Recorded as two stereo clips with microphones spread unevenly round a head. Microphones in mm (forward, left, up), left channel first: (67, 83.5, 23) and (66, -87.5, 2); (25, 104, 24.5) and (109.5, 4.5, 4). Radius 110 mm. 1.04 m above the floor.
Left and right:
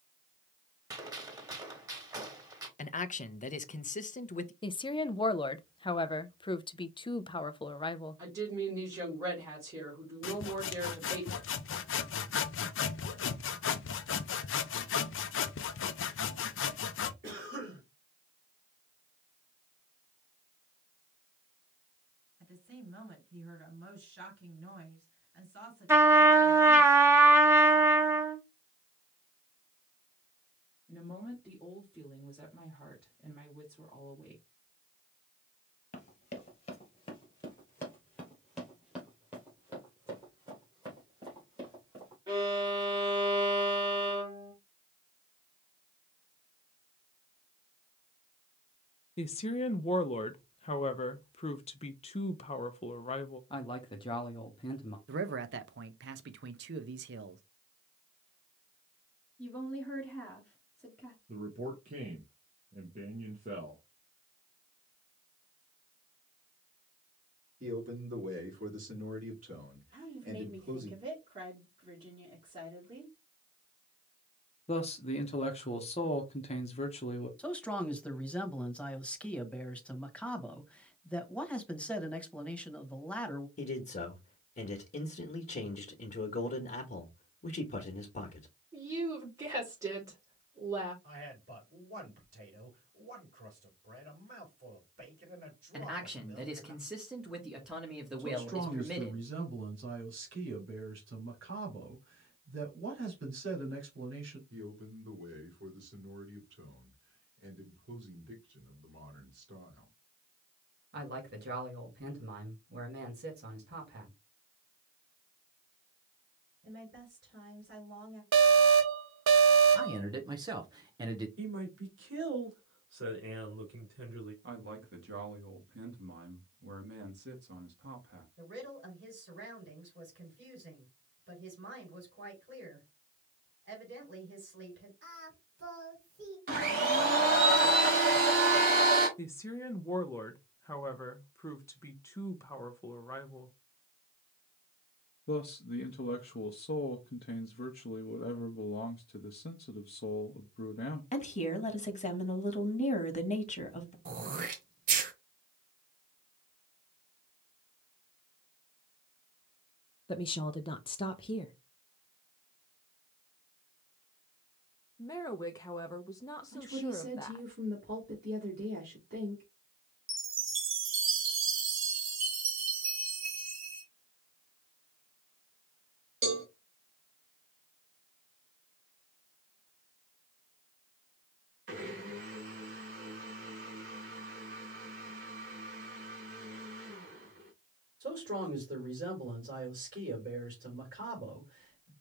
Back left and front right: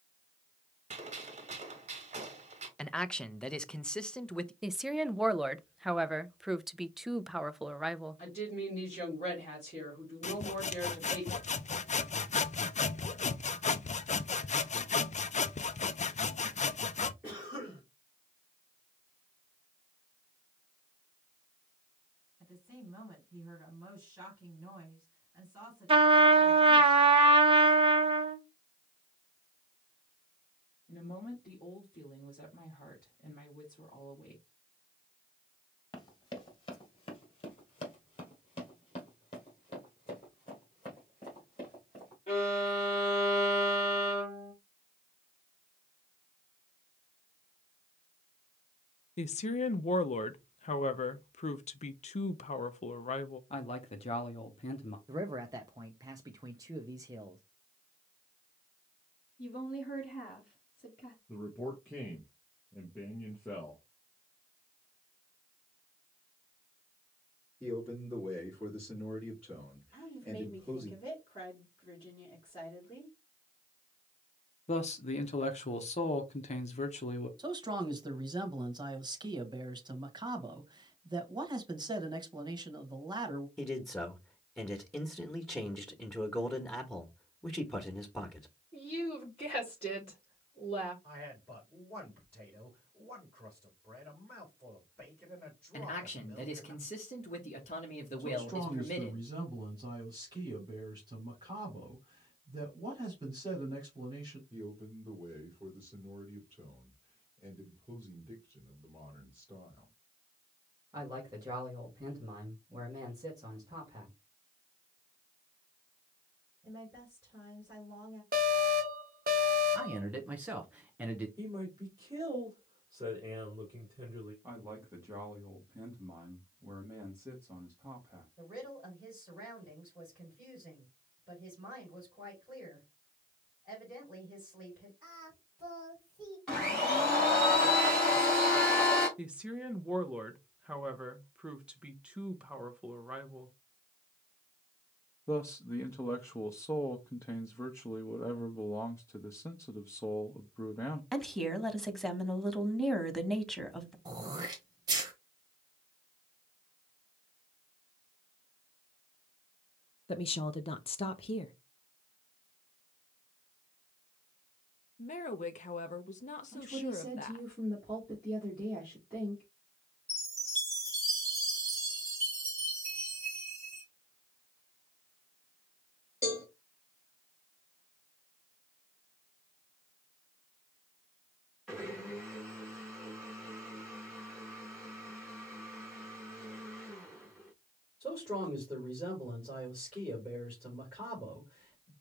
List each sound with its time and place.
0.9 s a gunshot: 25° right, 1.8 m
2.8 s a man speaking: 40° left, 0.7 m
4.6 s a woman speaking: 30° left, 0.5 m
8.2 s a woman speaking: 165° right, 2.5 m
10.2 s sawing: 90° left, 0.5 m
17.2 s a cough: 135° right, 3 m
22.4 s a woman speaking: 135° right, 3.5 m
25.9 s a trumpet: 25° right, 1.3 m
30.9 s a woman speaking: 175° right, 3 m
35.9 s running footsteps: 95° left, 1.4 m; by 42.2 s 160° right, 3 m
42.3 s a violin: 165° right, 1.5 m
49.2 s a woman speaking: 140° left, 0.5 m
53.5 s a man speaking: 150° left, 0.9 m
55.1 s a man speaking: 120° right, 0.6 m
59.4 s a woman speaking: straight behind, 2.5 m
61.3 s a man speaking: 145° right, 0.9 m
67.6 s a man speaking: 145° right, 2.5 m
69.9 s a woman speaking: 160° right, 2.5 m
74.7 s a man speaking: 140° left, 1.0 m
77.4 s a man speaking: 5° left, 1.4 m
83.6 s a man speaking: 50° left, 1.2 m
88.7 s a woman speaking: 165° right, 2.5 m
91.0 s a man speaking: 145° right, 3 m
95.7 s a man speaking: 175° right, 1.2 m
98.2 s a man speaking: 120° right, 2.5 m
104.5 s a man speaking: 130° right, 2.5 m
110.9 s a man speaking: 120° right, 2 m
116.6 s a woman speaking: 130° right, 3.5 m
118.3 s an alarm: 90° right, 0.7 m
119.7 s a man speaking: 105° right, 0.8 m
121.4 s a man speaking: 125° right, 2 m
124.4 s a man speaking: 130° right, 1.5 m
128.4 s a woman speaking: 135° right, 3.5 m
135.0 s singing: 130° right, 3 m
136.5 s a blender: 140° right, 2.5 m
139.2 s a woman speaking: 15° left, 0.8 m
145.3 s a man speaking: 55° left, 0.9 m
151.1 s a woman speaking: 40° left, 1.4 m
154.1 s throat clearing: 110° right, 0.9 m
160.1 s a woman speaking: 145° left, 0.6 m
165.0 s a woman speaking: 165° left, 0.5 m
166.5 s a woman speaking: 135° right, 2.5 m
170.1 s a chime: 115° right, 1.7 m
176.2 s a cowbell: 150° right, 1.7 m
181.7 s a blender: 140° right, 1.9 m
188.0 s a man speaking: 140° right, 3 m